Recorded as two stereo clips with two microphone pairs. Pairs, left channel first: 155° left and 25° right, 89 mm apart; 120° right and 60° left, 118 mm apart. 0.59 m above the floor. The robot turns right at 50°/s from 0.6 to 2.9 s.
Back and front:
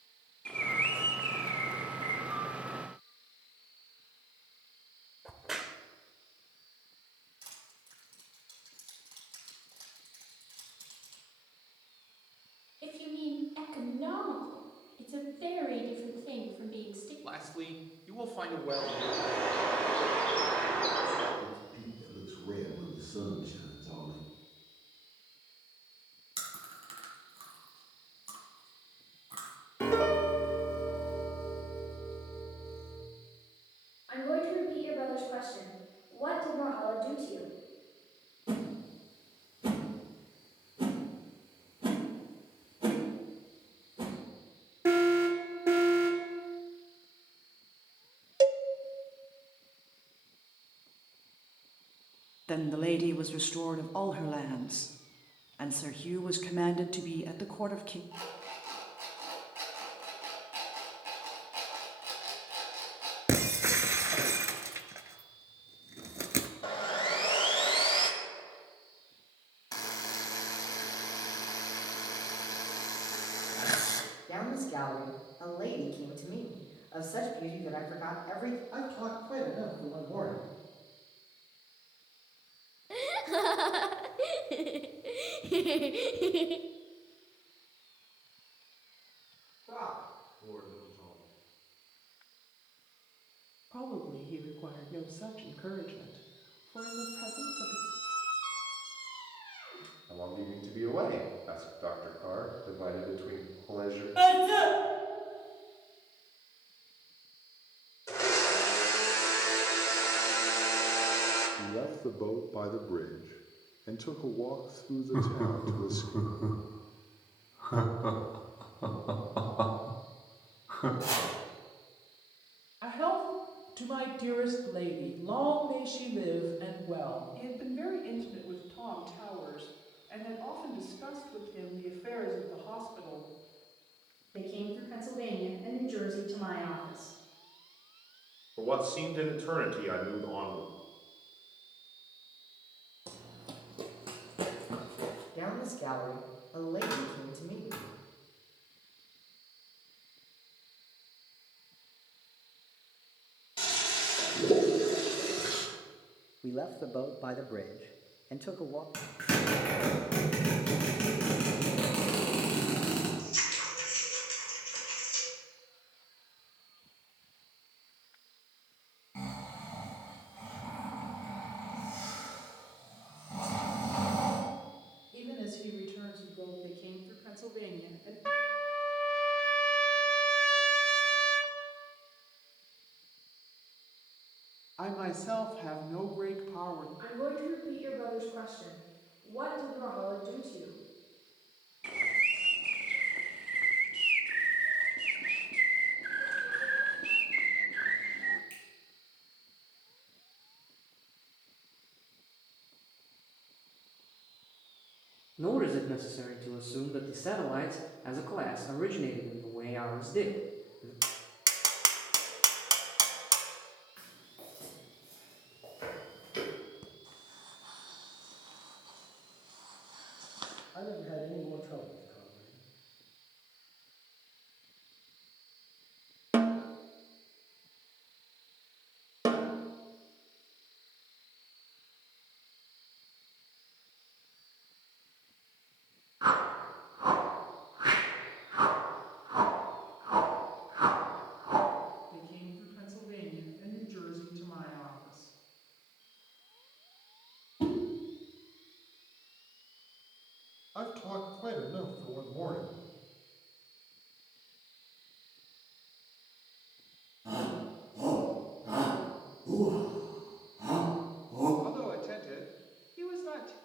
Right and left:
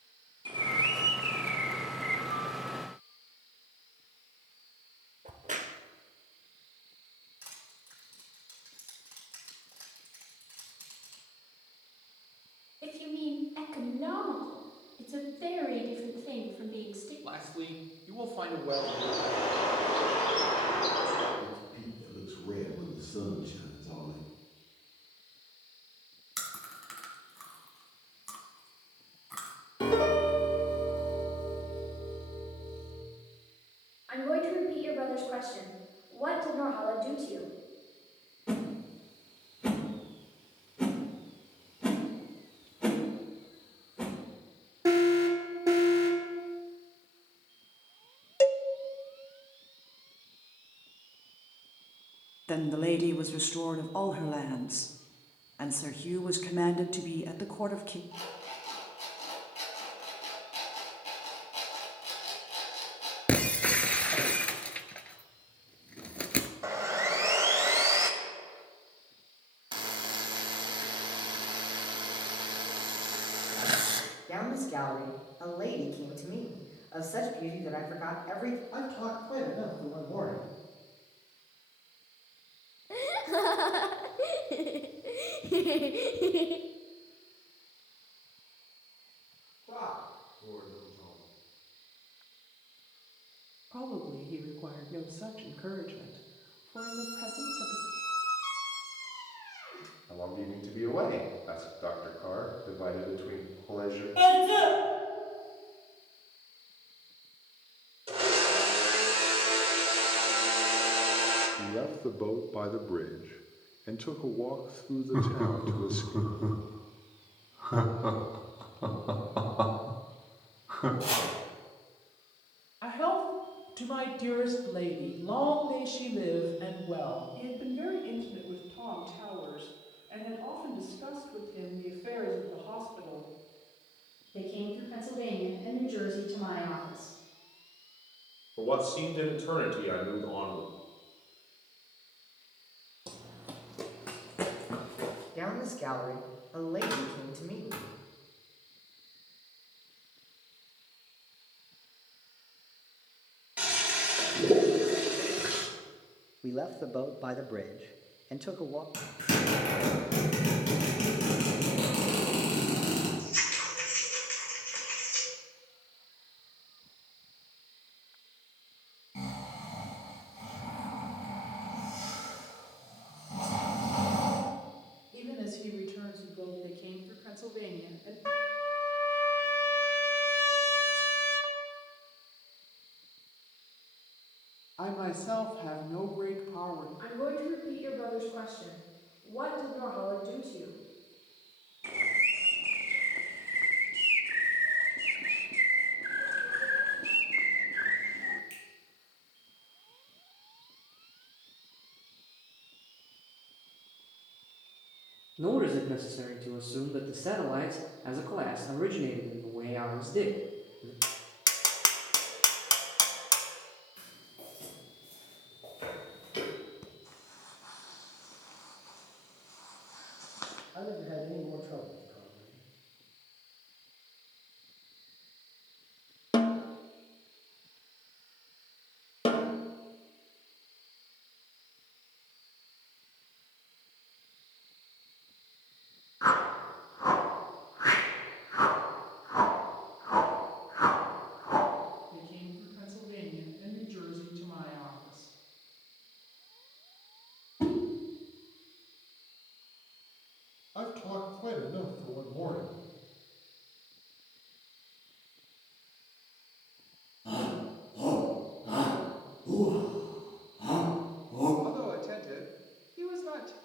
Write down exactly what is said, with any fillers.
If you mean economical, it's a very different thing from being sticky. Lastly, you will find a well. It's pink that looks red when the sun shines on it. I'm going to repeat your brother's question. What did Norhala do to you? Then the lady was restored of all her lands, and Sir Hugh was commanded to be at the court of King. Down this gallery, a lady came to me, of such beauty that I forgot everything. I've talked quite enough for one morning. Probably he required no such encouragement, for in the presence of the... How long do you need to be away? Asked Doctor Carr, divided between pleasure... He left the boat by the bridge and took a walk through the town to escape. A health to my dearest lady. Long may she live and well. He had been very intimate with Tom Towers and had often discussed with him the affairs of the hospital. They came through Pennsylvania and New Jersey to my office. For what seemed an eternity, I moved onward. Down this gallery, a lady came to meet me. We left the boat by the bridge and took a walk. Pennsylvania. And I myself have no great power. I'm going to repeat your brother's question. What did Norhala do to you? Nor is it necessary to assume that the satellites, as a class, originated in the way ours did. I never had any more trouble with I've talked quite enough for one morning. Although attentive, he was not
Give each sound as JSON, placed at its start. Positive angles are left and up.
{"t": 0.5, "sound": "a bird", "azimuth_deg": 80, "distance_m": 0.8}
{"t": 2.3, "sound": "a flute", "azimuth_deg": -100, "distance_m": 2.0}
{"t": 5.2, "sound": "a crack", "azimuth_deg": 60, "distance_m": 0.8}
{"t": 7.4, "sound": "crushing", "azimuth_deg": -5, "distance_m": 4.0}
{"t": 12.8, "sound": "a woman speaking", "azimuth_deg": 0, "distance_m": 3.0}
{"t": 17.2, "sound": "a man speaking", "azimuth_deg": 65, "distance_m": 1.4}
{"t": 18.7, "sound": "a bird", "azimuth_deg": -130, "distance_m": 2.5}
{"t": 21.4, "sound": "a man speaking", "azimuth_deg": -85, "distance_m": 3.0}
{"t": 26.4, "sound": "chewing", "azimuth_deg": -30, "distance_m": 2.0}
{"t": 29.8, "sound": "a piano", "azimuth_deg": -150, "distance_m": 1.6}
{"t": 34.1, "sound": "a woman speaking", "azimuth_deg": 160, "distance_m": 3.5}
{"t": 38.5, "sound": "a whoosh", "azimuth_deg": -35, "distance_m": 1.9}
{"t": 44.9, "sound": "an alarm", "azimuth_deg": 20, "distance_m": 2.0}
{"t": 48.4, "sound": "a cowbell", "azimuth_deg": -50, "distance_m": 0.6}
{"t": 52.5, "sound": "a woman speaking", "azimuth_deg": -155, "distance_m": 0.6}
{"t": 58.1, "sound": "an alarm clock", "azimuth_deg": -90, "distance_m": 2.0}
{"t": 63.3, "sound": "breaking glass", "azimuth_deg": -45, "distance_m": 0.6}
{"t": 66.6, "sound": "sawing", "azimuth_deg": 125, "distance_m": 0.9}
{"t": 69.7, "sound": "a buzzer", "azimuth_deg": 110, "distance_m": 0.7}
{"t": 74.3, "sound": "a man speaking", "azimuth_deg": -175, "distance_m": 2.0}
{"t": 78.7, "sound": "a man speaking", "azimuth_deg": -90, "distance_m": 2.5}
{"t": 82.9, "sound": "laughter", "azimuth_deg": -105, "distance_m": 0.6}
{"t": 89.7, "sound": "a man speaking", "azimuth_deg": -130, "distance_m": 4.5}
{"t": 93.7, "sound": "a woman speaking", "azimuth_deg": 105, "distance_m": 1.0}
{"t": 96.8, "sound": "a squeak", "azimuth_deg": 180, "distance_m": 1.0}
{"t": 100.1, "sound": "a man speaking", "azimuth_deg": -65, "distance_m": 2.5}
{"t": 104.2, "sound": "a scream", "azimuth_deg": -110, "distance_m": 2.5}
{"t": 108.1, "sound": "a blender", "azimuth_deg": 100, "distance_m": 1.3}
{"t": 111.6, "sound": "a man speaking", "azimuth_deg": 165, "distance_m": 0.7}
{"t": 115.1, "sound": "laughter", "azimuth_deg": 120, "distance_m": 1.2}
{"t": 121.0, "sound": "chopping", "azimuth_deg": -150, "distance_m": 4.5}
{"t": 122.8, "sound": "a woman speaking", "azimuth_deg": -65, "distance_m": 2.0}
{"t": 127.3, "sound": "a woman speaking", "azimuth_deg": 70, "distance_m": 4.0}
{"t": 134.3, "sound": "a woman speaking", "azimuth_deg": -115, "distance_m": 2.5}
{"t": 138.6, "sound": "a man speaking", "azimuth_deg": -95, "distance_m": 2.0}
{"t": 143.1, "sound": "running footsteps", "azimuth_deg": 35, "distance_m": 0.9}
{"t": 145.3, "sound": "a man speaking", "azimuth_deg": 160, "distance_m": 2.0}
{"t": 146.8, "sound": "a cupboard door", "azimuth_deg": 110, "distance_m": 1.6}
{"t": 153.6, "sound": "a toilet flushing", "azimuth_deg": 140, "distance_m": 2.0}
{"t": 156.4, "sound": "a man speaking", "azimuth_deg": 130, "distance_m": 0.6}
{"t": 158.9, "sound": "a zipper", "azimuth_deg": -125, "distance_m": 3.5}
{"t": 163.2, "sound": "scissors", "azimuth_deg": 170, "distance_m": 2.5}
{"t": 169.2, "sound": "snoring", "azimuth_deg": -140, "distance_m": 2.5}
{"t": 175.1, "sound": "a woman speaking", "azimuth_deg": -175, "distance_m": 3.5}
{"t": 176.6, "sound": "a woman speaking", "azimuth_deg": 10, "distance_m": 1.3}
{"t": 178.2, "sound": "a trumpet", "azimuth_deg": -140, "distance_m": 0.9}
{"t": 184.8, "sound": "a woman speaking", "azimuth_deg": -125, "distance_m": 1.2}
{"t": 187.0, "sound": "a woman speaking", "azimuth_deg": -70, "distance_m": 2.0}
{"t": 191.8, "sound": "a bird", "azimuth_deg": 40, "distance_m": 0.8}
{"t": 198.5, "sound": "a finger snap", "azimuth_deg": -135, "distance_m": 3.0}
{"t": 205.4, "sound": "a man speaking", "azimuth_deg": 95, "distance_m": 0.9}
{"t": 211.0, "sound": "tapping", "azimuth_deg": -65, "distance_m": 0.8}
{"t": 214.0, "sound": "footsteps", "azimuth_deg": -125, "distance_m": 4.5}
{"t": 216.8, "sound": "breathing", "azimuth_deg": -50, "distance_m": 1.0}
{"t": 220.7, "sound": "a man speaking", "azimuth_deg": 105, "distance_m": 3.0}
{"t": 226.3, "sound": "a snare drum", "azimuth_deg": -80, "distance_m": 0.5}
{"t": 229.2, "sound": "a snare drum", "azimuth_deg": -75, "distance_m": 1.0}
{"t": 236.2, "sound": "a whoosh", "azimuth_deg": -55, "distance_m": 1.0}
{"t": 242.1, "sound": "a woman speaking", "azimuth_deg": 105, "distance_m": 4.5}
{"t": 247.6, "sound": "a whoosh", "azimuth_deg": 175, "distance_m": 1.7}
{"t": 250.8, "sound": "a man speaking", "azimuth_deg": -120, "distance_m": 2.0}
{"t": 257.2, "sound": "a shout", "azimuth_deg": -75, "distance_m": 4.0}
{"t": 261.6, "sound": "a woman speaking", "azimuth_deg": 90, "distance_m": 1.4}